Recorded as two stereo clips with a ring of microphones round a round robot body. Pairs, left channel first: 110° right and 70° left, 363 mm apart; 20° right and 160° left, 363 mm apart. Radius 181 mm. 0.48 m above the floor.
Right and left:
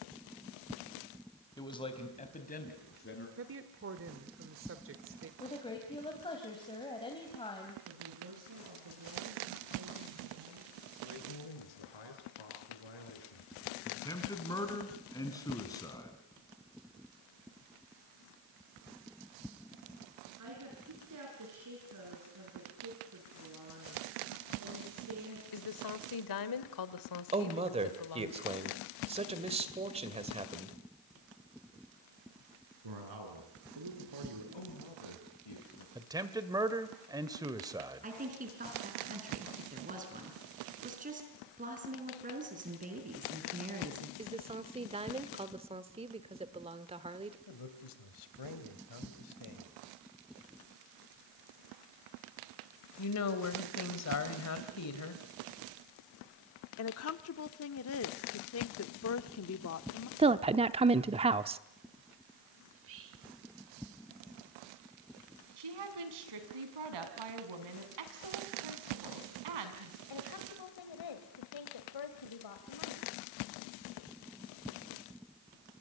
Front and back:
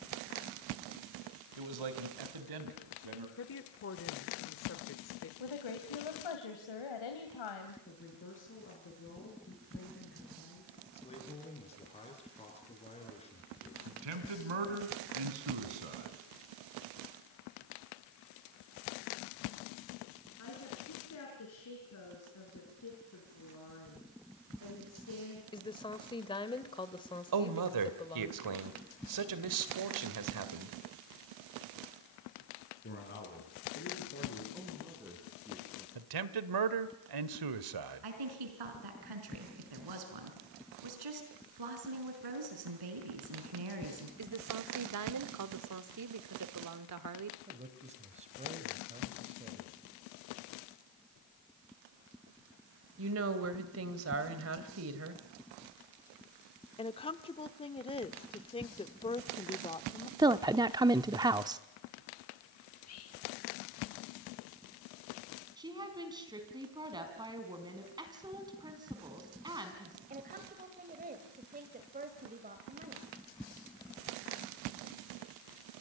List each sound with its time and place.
1.6 s a man speaking: 170° left, 3.5 m; by 3.3 s 170° right, 4 m
3.4 s a woman speaking: 20° left, 1.6 m
5.4 s a woman speaking: 35° right, 2.5 m
7.8 s a woman speaking: 35° left, 9.5 m
10.9 s a man speaking: 95° right, 7 m
13.8 s a man speaking: 165° left, 4 m
20.4 s a woman speaking: 25° left, 5.5 m
25.5 s a woman speaking: 95° right, 1.8 m
27.3 s a man speaking: 140° left, 2.5 m
32.8 s a man speaking: 40° left, 7 m
34.5 s a man speaking: 115° right, 4.5 m
36.0 s a man speaking: 145° left, 1.7 m
38.0 s a woman speaking: 135° left, 5 m
44.2 s a woman speaking: 135° left, 1.2 m
47.5 s a man speaking: 130° right, 3.5 m
53.0 s a woman speaking: 155° right, 2.5 m
56.8 s a woman speaking: 90° right, 0.9 m
60.2 s a woman speaking: 100° left, 0.7 m
62.7 s whispering: 20° left, 2.0 m
65.6 s a woman speaking: 80° left, 4 m
70.1 s a woman speaking: 135° right, 2 m